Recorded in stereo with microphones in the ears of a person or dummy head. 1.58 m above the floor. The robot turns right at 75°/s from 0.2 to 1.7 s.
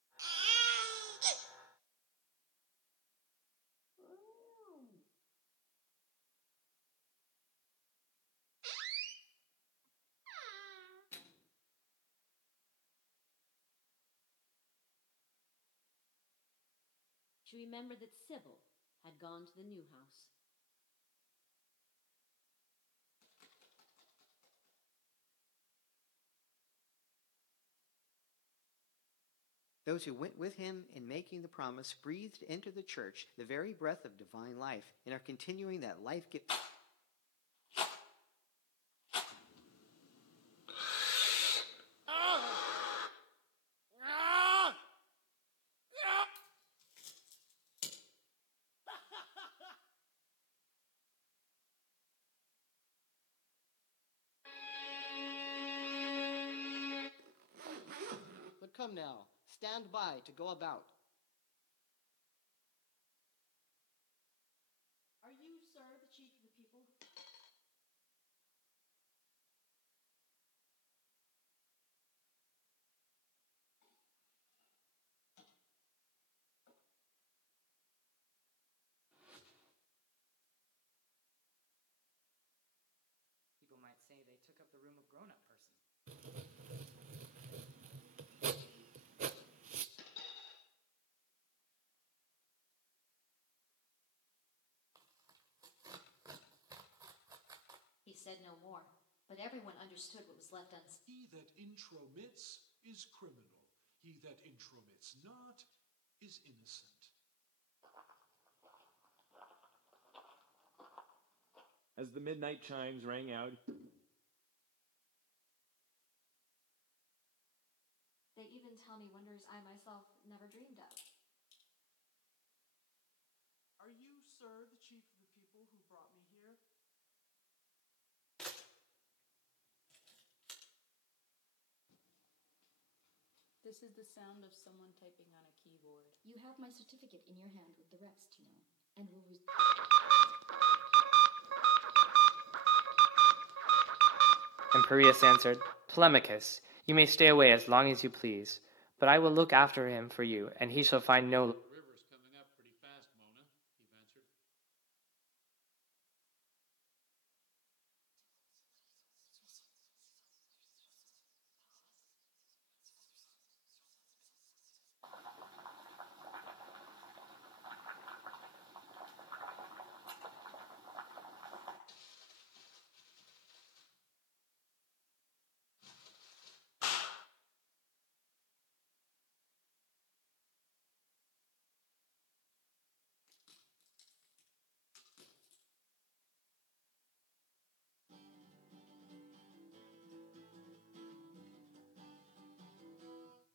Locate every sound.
0.2 s a baby crying: 160° right, 0.8 m; by 1.4 s 65° right, 0.8 m
4.0 s a cat meowing: 15° left (ahead or behind), 1.8 m
8.6 s a squeak: 55° right (ahead or behind), 0.7 m
11.1 s a microwave: 15° left (ahead or behind), 1.2 m
17.5 s a woman speaking: 30° left (ahead or behind), 1.0 m
23.2 s a bird: 50° left (ahead or behind), 7.5 m
29.9 s a man speaking: 50° left (ahead or behind), 0.7 m
36.5 s a rattle: 35° left (ahead or behind), 2 m
39.3 s breathing: 85° left, 1.7 m
42.1 s a scream: 25° right (ahead or behind), 0.8 m
46.4 s scissors: 85° left, 5.5 m
48.9 s laughter: 15° left (ahead or behind), 1.2 m
54.5 s a violin: 15° left (ahead or behind), 1.2 m
57.2 s a zipper: 45° right (ahead or behind), 1.0 m
58.6 s a man speaking: 55° left (ahead or behind), 1.0 m
65.2 s a woman speaking: 35° left (ahead or behind), 3 m
67.0 s a dropped coin: 60° left (ahead or behind), 2 m
73.8 s a clink: 60° left (ahead or behind), 6.5 m
79.1 s a whoosh: 5° right (ahead or behind), 4.5 m
83.6 s a man speaking: 50° right (ahead or behind), 1.9 m
86.1 s writing: 40° right (ahead or behind), 0.9 m
90.0 s a dropped coin: 80° left, 10 m
95.0 s tearing paper: 15° right (ahead or behind), 1.8 m
98.1 s a woman speaking: 35° left (ahead or behind), 3 m
101.1 s a man speaking: 75° right (ahead or behind), 2 m
107.8 s running footsteps: 20° right (ahead or behind), 2 m; by 111.7 s 10° left (ahead or behind), 4 m
112.0 s a man speaking: 40° right (ahead or behind), 0.5 m
113.7 s a thud: 75° right (ahead or behind), 4.5 m
118.4 s a woman speaking: 25° left (ahead or behind), 2.5 m
120.5 s a crack: 85° left, 7.5 m
123.8 s a woman speaking: 75° left (ahead or behind), 2.5 m
128.4 s a camera shutter: 5° left (ahead or behind), 4 m
131.9 s typing on a keyboard: 65° left (ahead or behind), 1.1 m
136.2 s a woman speaking: 30° right (ahead or behind), 2.5 m
139.5 s an alarm: 55° right (ahead or behind), 0.6 m
144.7 s a man speaking: 15° right (ahead or behind), 0.5 m
151.6 s a man speaking: 55° right (ahead or behind), 1.7 m
158.2 s whispering: 75° right (ahead or behind), 2.5 m
165.0 s boiling: 25° right (ahead or behind), 2.5 m
171.9 s crumpling: 55° left (ahead or behind), 8 m
176.8 s a gunshot: 80° left, 1.0 m
183.3 s chewing: 80° left, 9 m
184.9 s a splash: 60° left (ahead or behind), 5.5 m
188.1 s a guitar: 35° right (ahead or behind), 1.7 m